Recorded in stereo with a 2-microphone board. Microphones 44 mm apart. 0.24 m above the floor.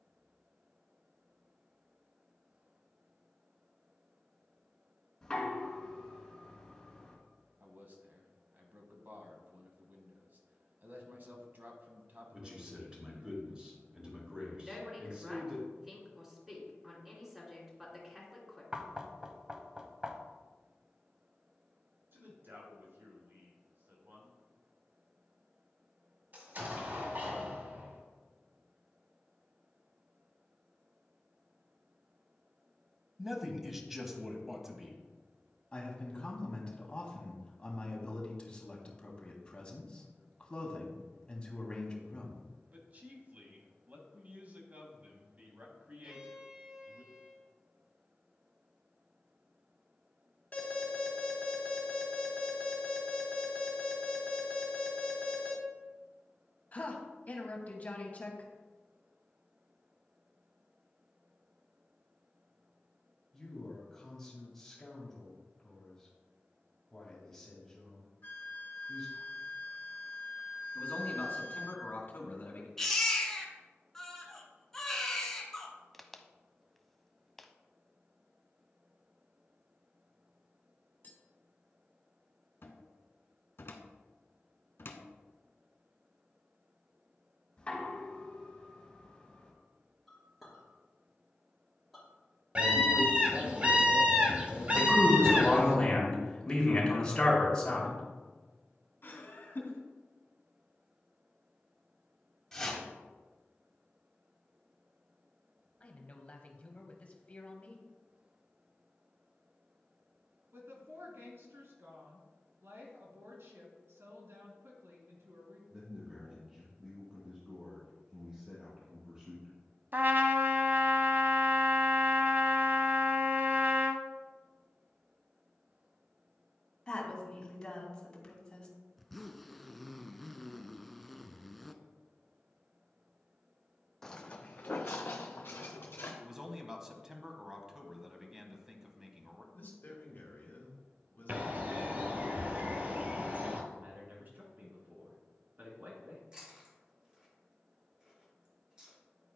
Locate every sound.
5.2 s knocking: 10° left (ahead or behind), 2.5 m
7.6 s a man speaking: 45° right (ahead or behind), 1.2 m
12.3 s a man speaking: 20° right (ahead or behind), 3.5 m
14.6 s a woman speaking: 10° right (ahead or behind), 3 m
18.7 s knocking: 20° right (ahead or behind), 0.7 m
22.1 s a man speaking: 55° right (ahead or behind), 3.5 m
26.3 s an explosion: 45° right (ahead or behind), 2 m
33.2 s a man speaking: 5° right (ahead or behind), 1.4 m
35.7 s a man speaking: 20° left (ahead or behind), 1.8 m
42.7 s a man speaking: 40° right (ahead or behind), 1.6 m
46.0 s a violin: 15° right (ahead or behind), 1.3 m
50.5 s an alarm: 30° left (ahead or behind), 3 m
56.7 s a woman speaking: 35° left (ahead or behind), 1.4 m
63.3 s a man speaking: 10° left (ahead or behind), 1.6 m
68.2 s a flute: 45° left (ahead or behind), 1.4 m
70.8 s a man speaking: 45° left (ahead or behind), 2.5 m
72.8 s a baby crying: 10° left (ahead or behind), 2.0 m
75.9 s a crack: centre (ahead or behind), 0.6 m
81.0 s tapping: 40° left (ahead or behind), 2 m
82.6 s a cupboard door: 55° left (ahead or behind), 0.8 m
87.6 s knocking: 25° left (ahead or behind), 3 m
90.1 s a clink: centre (ahead or behind), 3.5 m
92.5 s a scream: 30° right (ahead or behind), 1.8 m
94.8 s a man speaking: 15° left (ahead or behind), 3 m
99.0 s laughter: 55° left (ahead or behind), 2 m
102.5 s a whoosh: 10° left (ahead or behind), 1.6 m
105.8 s a man speaking: 30° left (ahead or behind), 1.0 m
110.5 s a woman speaking: 65° right (ahead or behind), 2.5 m
115.7 s a man speaking: 20° right (ahead or behind), 2 m
119.9 s a trumpet: 45° right (ahead or behind), 0.6 m
126.9 s a woman speaking: 20° left (ahead or behind), 2 m
129.0 s a zipper: centre (ahead or behind), 0.5 m
134.0 s footsteps: 10° left (ahead or behind), 0.6 m; by 136.1 s 55° left (ahead or behind), 2.5 m
136.2 s a man speaking: 10° right (ahead or behind), 1.2 m
139.5 s a man speaking: 45° left (ahead or behind), 2.5 m
141.3 s a bird: 40° right (ahead or behind), 1.2 m
143.7 s a man speaking: 45° right (ahead or behind), 2.5 m
146.3 s chewing: 20° right (ahead or behind), 3 m